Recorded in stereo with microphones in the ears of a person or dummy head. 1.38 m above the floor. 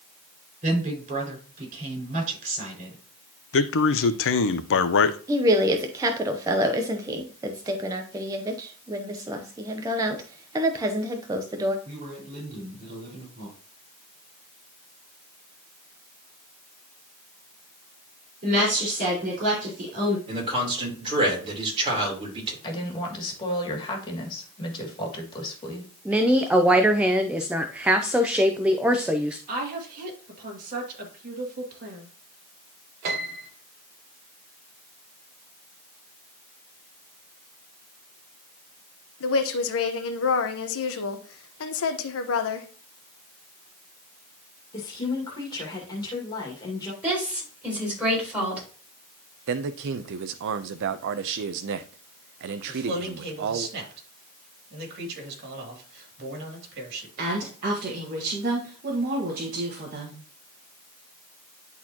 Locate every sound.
0.6 s a woman speaking: 40° right (ahead or behind), 5.5 m
3.5 s a man speaking: 60° left (ahead or behind), 0.7 m
5.3 s a woman speaking: 20° right (ahead or behind), 0.8 m
11.8 s a man speaking: 45° right (ahead or behind), 4.5 m
18.4 s a woman speaking: 45° right (ahead or behind), 4 m
20.3 s a man speaking: 30° right (ahead or behind), 3.5 m
22.6 s a woman speaking: 25° left (ahead or behind), 2.5 m
26.1 s a woman speaking: 5° right (ahead or behind), 0.5 m
29.5 s a woman speaking: 45° right (ahead or behind), 2 m
33.0 s a piano: 45° right (ahead or behind), 1.7 m
39.2 s a woman speaking: 65° left (ahead or behind), 1.1 m
44.7 s a woman speaking: 25° left (ahead or behind), 2.0 m
47.0 s a woman speaking: 10° right (ahead or behind), 5 m
49.5 s a man speaking: 60° right (ahead or behind), 0.7 m
52.7 s a man speaking: 55° right (ahead or behind), 3 m
57.2 s a woman speaking: 45° right (ahead or behind), 1.7 m